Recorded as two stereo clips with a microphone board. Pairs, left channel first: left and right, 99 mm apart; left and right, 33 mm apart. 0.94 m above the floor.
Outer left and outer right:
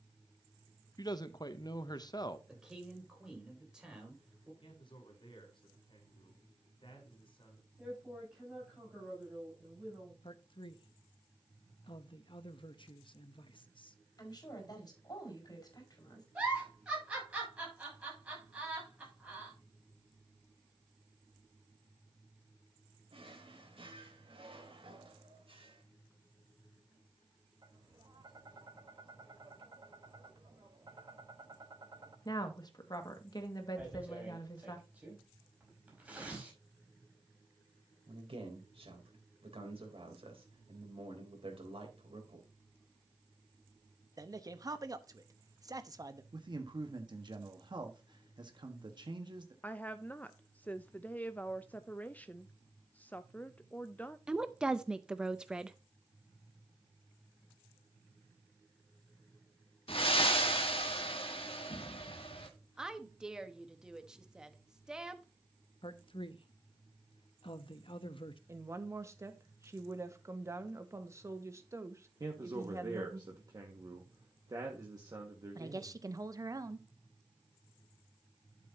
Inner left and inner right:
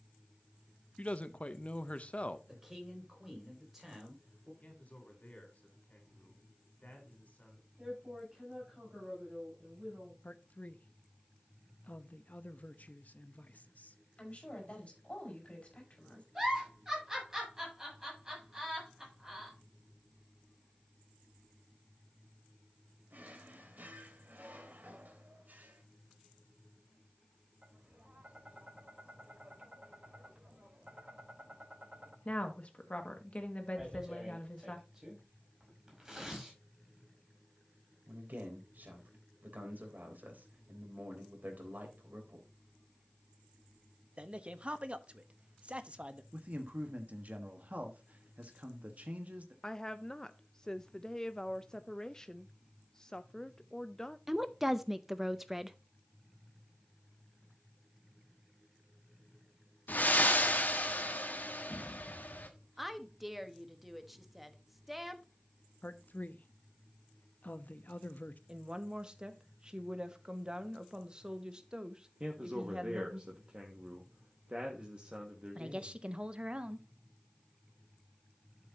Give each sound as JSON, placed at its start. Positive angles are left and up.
{"t": 1.0, "sound": "a man speaking", "side_deg": 45, "distance_m": 0.7}
{"t": 2.5, "sound": "a man speaking", "side_deg": -10, "distance_m": 5.0}
{"t": 4.6, "sound": "a man speaking", "side_deg": 60, "distance_m": 4.0}
{"t": 7.8, "sound": "a man speaking", "side_deg": -5, "distance_m": 6.0}
{"t": 10.2, "sound": "a man speaking", "side_deg": 60, "distance_m": 0.9}
{"t": 14.2, "sound": "a woman speaking", "side_deg": 45, "distance_m": 5.0}
{"t": 16.4, "sound": "a giggle", "side_deg": -15, "distance_m": 7.5}
{"t": 23.1, "sound": "a drawer", "side_deg": -65, "distance_m": 2.0}
{"t": 27.6, "sound": "tapping", "side_deg": -55, "distance_m": 3.5}
{"t": 32.2, "sound": "a woman speaking", "side_deg": 45, "distance_m": 1.7}
{"t": 33.8, "sound": "tearing paper", "side_deg": -15, "distance_m": 4.5}
{"t": 38.1, "sound": "a man speaking", "side_deg": -75, "distance_m": 3.5}
{"t": 44.2, "sound": "a man speaking", "side_deg": -40, "distance_m": 1.0}
{"t": 46.3, "sound": "a man speaking", "side_deg": -50, "distance_m": 1.4}
{"t": 49.6, "sound": "a woman speaking", "side_deg": 20, "distance_m": 0.5}
{"t": 54.3, "sound": "a woman speaking", "side_deg": -10, "distance_m": 0.5}
{"t": 59.9, "sound": "breathing", "side_deg": 70, "distance_m": 1.6}
{"t": 62.8, "sound": "a woman speaking", "side_deg": -5, "distance_m": 1.2}
{"t": 65.8, "sound": "a man speaking", "side_deg": 60, "distance_m": 0.9}
{"t": 68.5, "sound": "a woman speaking", "side_deg": -30, "distance_m": 1.3}
{"t": 72.2, "sound": "a man speaking", "side_deg": -40, "distance_m": 1.6}
{"t": 75.5, "sound": "a woman speaking", "side_deg": -35, "distance_m": 0.8}